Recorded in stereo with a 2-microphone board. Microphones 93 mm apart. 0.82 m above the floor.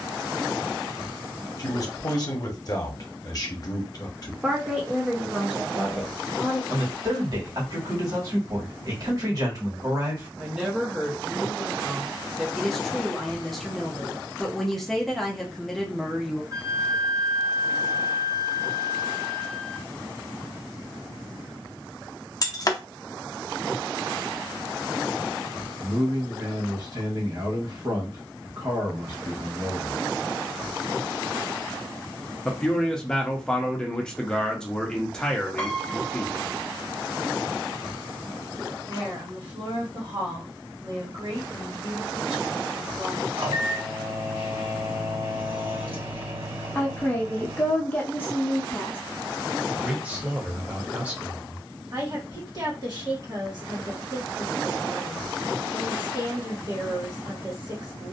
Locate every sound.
1.6 s a man speaking: 45° left (ahead or behind), 0.9 m
4.4 s a woman speaking: 15° right (ahead or behind), 0.7 m
6.7 s a man speaking: 45° right (ahead or behind), 1.5 m
10.4 s a woman speaking: 15° right (ahead or behind), 0.7 m
12.6 s a woman speaking: 5° left (ahead or behind), 0.7 m
16.5 s a flute: 40° right (ahead or behind), 0.8 m
22.4 s breaking glass: 40° left (ahead or behind), 0.5 m
25.8 s a man speaking: 45° right (ahead or behind), 1.1 m
32.5 s a man speaking: 10° left (ahead or behind), 0.6 m
35.6 s a piano: 20° left (ahead or behind), 0.7 m
38.9 s a woman speaking: 60° right (ahead or behind), 1.4 m
43.4 s a microwave: 65° right (ahead or behind), 1.4 m
46.8 s a woman speaking: 20° left (ahead or behind), 0.7 m
49.7 s a man speaking: 15° right (ahead or behind), 0.9 m
51.9 s a woman speaking: 45° right (ahead or behind), 1.6 m